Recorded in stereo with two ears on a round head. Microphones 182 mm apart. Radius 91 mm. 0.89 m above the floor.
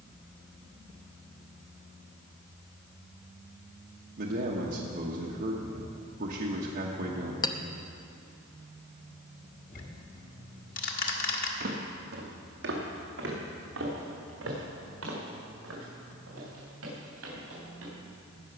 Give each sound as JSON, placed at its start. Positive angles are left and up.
{"t": 4.2, "sound": "a man speaking", "side_deg": -50, "distance_m": 1.1}
{"t": 7.4, "sound": "a clink", "side_deg": 20, "distance_m": 0.7}
{"t": 9.7, "sound": "ticking", "side_deg": 45, "distance_m": 1.5}
{"t": 11.6, "sound": "footsteps", "side_deg": -45, "distance_m": 2.0}